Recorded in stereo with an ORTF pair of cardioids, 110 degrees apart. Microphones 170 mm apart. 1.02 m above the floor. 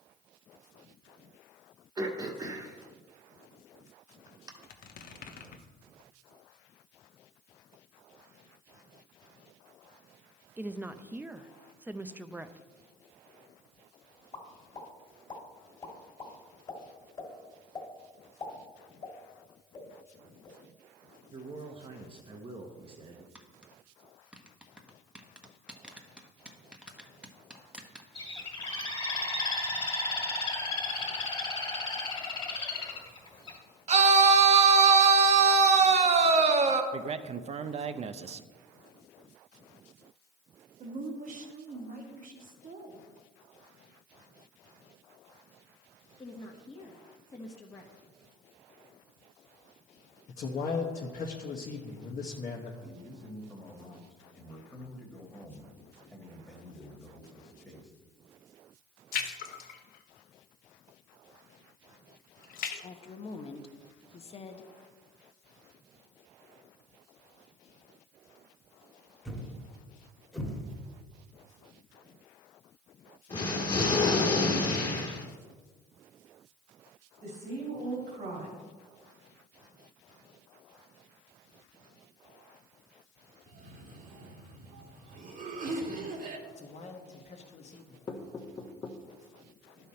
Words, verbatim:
It is not here, said Mister Brett. Your Royal Highness, I will, he said. Regret confirmed diagnosis. The moon was shining right where she stood. It is not here, said Mister Brett. It's a wild, tempestuous evening when this man had been using them all and returning to go home, having abandoned the hopeless chase. After a moment, he said, the same old cry.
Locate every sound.
2.0 s throat clearing: 25° right, 1.4 m
4.6 s a squeak: 60° left, 1.0 m
10.6 s a woman speaking: 10° right, 0.5 m
14.3 s a pop: 25° left, 2 m
21.3 s a man speaking: 35° right, 1.1 m
23.4 s tapping: 5° right, 1.1 m
28.1 s a bird: 25° left, 2 m
33.9 s a scream: 40° right, 1.1 m
36.9 s a man speaking: 40° right, 0.6 m
40.8 s a woman speaking: 50° right, 1.6 m
46.2 s a woman speaking: 20° left, 1.3 m
50.3 s a man speaking: 50° left, 1.2 m
52.8 s a man speaking: 5° left, 1.7 m
59.1 s a splash: 60° left, 1.1 m
62.8 s a woman speaking: 35° left, 1.0 m
69.2 s a thud: 5° left, 1.5 m
73.3 s an explosion: 25° left, 1.8 m
77.2 s a woman speaking: 65° right, 2.5 m
83.5 s a cough: 55° right, 1.8 m
86.5 s a man speaking: 45° left, 1.5 m
88.1 s knocking: 25° left, 1.2 m